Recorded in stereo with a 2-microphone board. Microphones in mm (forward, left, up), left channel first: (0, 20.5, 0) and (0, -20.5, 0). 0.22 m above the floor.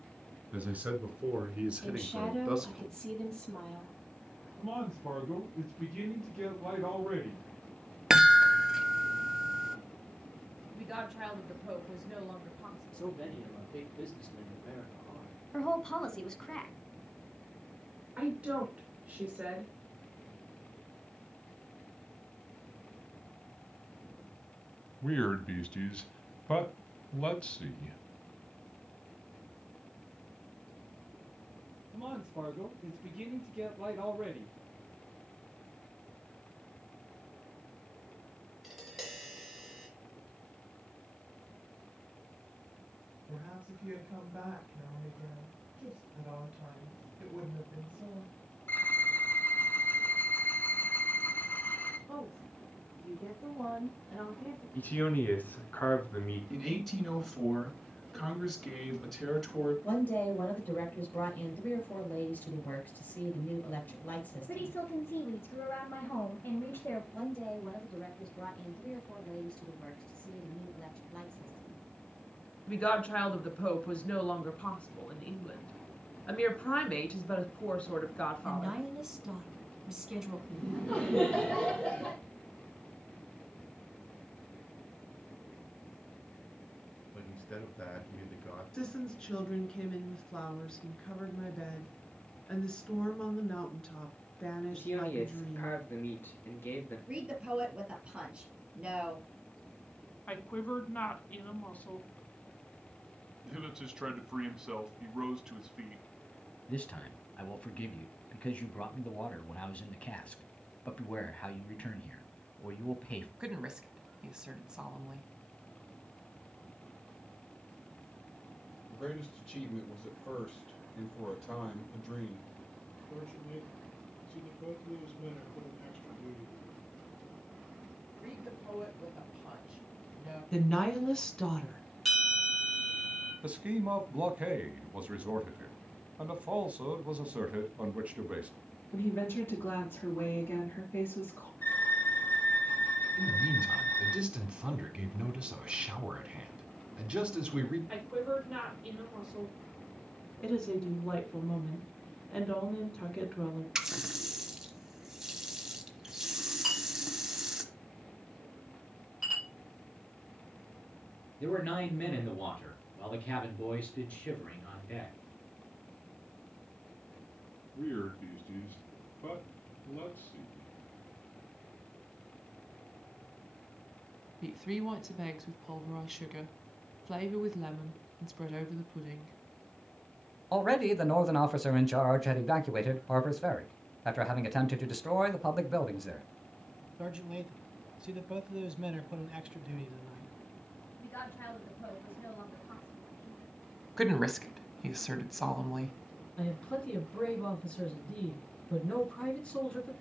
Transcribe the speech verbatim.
As I said before, he is heading for a dust cloak. I could see them smile. Come on, Spargo. It's beginning to get light already. The godchild of the Pope was no longer possible. So many of our big businessmen in America are. Her whole policy was crap. I don't, she said. Weird beasties, but let's see. Come on, Spargo. It's beginning to get light already. Perhaps if you had come back now and again, just at our time, it wouldn't have been so. Oh, you get the one, and I'll get it. Eteonius carved the meat. In eighteen oh four, Congress gave a territory. One day, one of the directors brought in three or four ladies to the works to see the new electric light system. Pretty silken seaweeds grew around my home and reached there. One day, one of the directors brought in three or four ladies to the works to see the new electric light system. The godchild of the Pope was no longer possible in England. A mere primate is but a poor sort of godfather. A nihilist daughter was scheduled. But instead of that, he made the god. Sisson's children came in with flowers and covered my bed, and the storm on the mountaintop vanished like a dream. Carved the meat and gave them. Read the poet with a punch. No. I quivered not in a muscle. Hippolytus tried to free himself. He rose to his feet. This time, I will forgive you, because you brought me the water when I was in the cask. But beware how you return here, or you will pay. Couldn't risk it, he asserted solemnly. The greatest achievement was at first, and for a time, a dream. Fortunately, see that both of those men are put in extra duty. Read the poet with a punch. No. The nihilist's daughter. A scheme of blockade was resorted to, and a falsehood was asserted on which to base it. When he ventured to glance her way again, her face was cold. In the meantime, the distant thunder gave notice of a shower at hand, and just as we reached, I quivered not in a muscle. It is a delightful moment, and all Nantucket dwellers. There were nine men in the water, while the cabin boy stood shivering on deck. Weird beasties, but let's see. Beat three whites of eggs with pulverized sugar, flavor with lemon, and spread over the pudding. Already, the Northern officer in charge had evacuated Harper's Ferry, after having attempted to destroy the public buildings there. Sergeant Latham, see that both of those men are put on extra duty tonight. The godchild of the Pope was no longer possible. Couldn't risk it, he asserted solemnly. I have plenty of brave officers indeed, but no private soldier.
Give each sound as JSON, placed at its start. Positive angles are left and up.
{"t": 0.5, "sound": "a man speaking", "side_deg": -40, "distance_m": 2.5}
{"t": 1.8, "sound": "a woman speaking", "side_deg": 10, "distance_m": 7.5}
{"t": 4.6, "sound": "a man speaking", "side_deg": 15, "distance_m": 4.0}
{"t": 8.1, "sound": "a chime", "side_deg": -15, "distance_m": 0.8}
{"t": 10.8, "sound": "a woman speaking", "side_deg": -10, "distance_m": 1.4}
{"t": 12.9, "sound": "a man speaking", "side_deg": 20, "distance_m": 6.5}
{"t": 15.5, "sound": "a woman speaking", "side_deg": 20, "distance_m": 1.5}
{"t": 18.2, "sound": "a woman speaking", "side_deg": -25, "distance_m": 2.5}
{"t": 25.0, "sound": "a man speaking", "side_deg": 25, "distance_m": 1.1}
{"t": 31.9, "sound": "a man speaking", "side_deg": -20, "distance_m": 6.0}
{"t": 38.6, "sound": "tapping", "side_deg": 0, "distance_m": 3.5}
{"t": 43.3, "sound": "a woman speaking", "side_deg": -25, "distance_m": 3.5}
{"t": 48.7, "sound": "a violin", "side_deg": 55, "distance_m": 0.7}
{"t": 52.1, "sound": "a woman speaking", "side_deg": 5, "distance_m": 5.0}
{"t": 54.8, "sound": "a man speaking", "side_deg": 45, "distance_m": 2.0}
{"t": 56.5, "sound": "a man speaking", "side_deg": 5, "distance_m": 3.0}
{"t": 59.8, "sound": "a woman speaking", "side_deg": 45, "distance_m": 4.0}
{"t": 64.5, "sound": "a woman speaking", "side_deg": 65, "distance_m": 3.0}
{"t": 67.1, "sound": "a woman speaking", "side_deg": 20, "distance_m": 4.5}
{"t": 72.7, "sound": "a woman speaking", "side_deg": 30, "distance_m": 2.0}
{"t": 78.5, "sound": "a woman speaking", "side_deg": -15, "distance_m": 2.5}
{"t": 80.5, "sound": "laughter", "side_deg": 15, "distance_m": 7.0}
{"t": 87.1, "sound": "a man speaking", "side_deg": 30, "distance_m": 2.5}
{"t": 88.7, "sound": "a woman speaking", "side_deg": 20, "distance_m": 2.5}
{"t": 94.7, "sound": "a man speaking", "side_deg": 65, "distance_m": 3.0}
{"t": 97.1, "sound": "a woman speaking", "side_deg": -25, "distance_m": 4.0}
{"t": 100.3, "sound": "a woman speaking", "side_deg": 40, "distance_m": 1.4}
{"t": 103.4, "sound": "a man speaking", "side_deg": -15, "distance_m": 1.7}
{"t": 106.7, "sound": "a man speaking", "side_deg": 30, "distance_m": 1.2}
{"t": 113.4, "sound": "a woman speaking", "side_deg": -20, "distance_m": 1.3}
{"t": 118.9, "sound": "a man speaking", "side_deg": 5, "distance_m": 7.5}
{"t": 123.1, "sound": "a man speaking", "side_deg": 20, "distance_m": 5.0}
{"t": 128.2, "sound": "a woman speaking", "side_deg": -20, "distance_m": 4.5}
{"t": 130.5, "sound": "a woman speaking", "side_deg": 15, "distance_m": 2.0}
{"t": 132.1, "sound": "a bell", "side_deg": 0, "distance_m": 5.5}
{"t": 133.4, "sound": "a man speaking", "side_deg": -35, "distance_m": 1.2}
{"t": 138.9, "sound": "a woman speaking", "side_deg": 65, "distance_m": 3.0}
{"t": 141.6, "sound": "a violin", "side_deg": 50, "distance_m": 3.5}
{"t": 143.2, "sound": "a man speaking", "side_deg": -25, "distance_m": 1.9}
{"t": 147.9, "sound": "a woman speaking", "side_deg": -10, "distance_m": 6.0}
{"t": 150.4, "sound": "a woman speaking", "side_deg": 20, "distance_m": 2.5}
{"t": 153.8, "sound": "a running tap", "side_deg": -15, "distance_m": 1.0}
{"t": 156.6, "sound": "a clink", "side_deg": -5, "distance_m": 5.0}
{"t": 161.4, "sound": "a man speaking", "side_deg": 35, "distance_m": 4.0}
{"t": 167.7, "sound": "a man speaking", "side_deg": 50, "distance_m": 3.5}
{"t": 174.4, "sound": "a woman speaking", "side_deg": -10, "distance_m": 1.3}
{"t": 180.5, "sound": "a man speaking", "side_deg": 5, "distance_m": 1.0}
{"t": 187.0, "sound": "a man speaking", "side_deg": -20, "distance_m": 1.0}
{"t": 191.0, "sound": "a woman speaking", "side_deg": 70, "distance_m": 3.5}
{"t": 194.0, "sound": "a woman speaking", "side_deg": 5, "distance_m": 1.1}
{"t": 196.4, "sound": "a man speaking", "side_deg": 25, "distance_m": 6.0}